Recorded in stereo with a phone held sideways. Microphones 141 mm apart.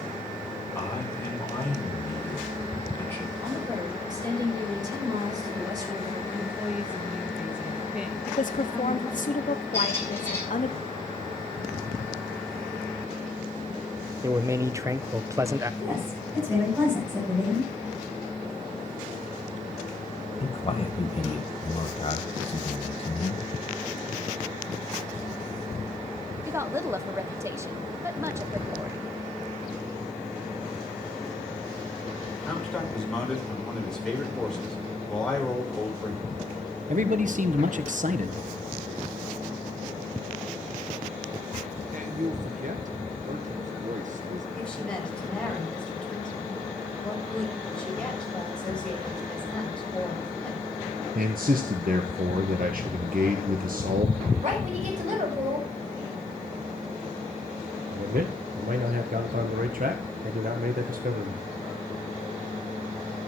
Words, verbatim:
I am hiring you. Oliver, standing near ten miles to the west river, an employee from New Jersey. It was performed with suitable quietness and unequivocal. There were many tranquil, pleasant hours. Yes, it's very pleasant, said the lady. Be quiet, you idiot, remarked I, listening to me. You got little of her reputation, but much of her glory. Comstock was mounted on one of his favorite horses, while I rolled Old Brinkman. Everybody seemed much excited. And you'll forget, Bertram's voice was... If she managed to marry Mister Trinton, what good would she get by associating with his aunt or him? They insisted, therefore, that I should engage with the Saul. Right when you get to Liverpool. Admit, I might not have gotten on the right track. I did not make that discovery.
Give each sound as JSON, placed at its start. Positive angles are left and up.
{"t": 0.8, "sound": "a man speaking", "side_deg": 15, "distance_m": 8.5}
{"t": 3.4, "sound": "a woman speaking", "side_deg": -30, "distance_m": 8.0}
{"t": 6.3, "sound": "a woman speaking", "side_deg": -10, "distance_m": 1.8}
{"t": 8.3, "sound": "a woman speaking", "side_deg": 65, "distance_m": 1.7}
{"t": 9.7, "sound": "a squeak", "side_deg": 15, "distance_m": 6.0}
{"t": 14.2, "sound": "a man speaking", "side_deg": -20, "distance_m": 0.7}
{"t": 15.8, "sound": "a woman speaking", "side_deg": -15, "distance_m": 10.0}
{"t": 20.4, "sound": "a man speaking", "side_deg": 45, "distance_m": 1.7}
{"t": 26.5, "sound": "a woman speaking", "side_deg": -20, "distance_m": 1.1}
{"t": 32.5, "sound": "a man speaking", "side_deg": 5, "distance_m": 6.5}
{"t": 36.9, "sound": "a man speaking", "side_deg": -60, "distance_m": 1.2}
{"t": 41.9, "sound": "a man speaking", "side_deg": -60, "distance_m": 1.3}
{"t": 44.5, "sound": "a woman speaking", "side_deg": 5, "distance_m": 7.0}
{"t": 51.1, "sound": "a man speaking", "side_deg": -75, "distance_m": 1.6}
{"t": 54.4, "sound": "a woman speaking", "side_deg": -50, "distance_m": 7.0}
{"t": 57.9, "sound": "a man speaking", "side_deg": -75, "distance_m": 1.4}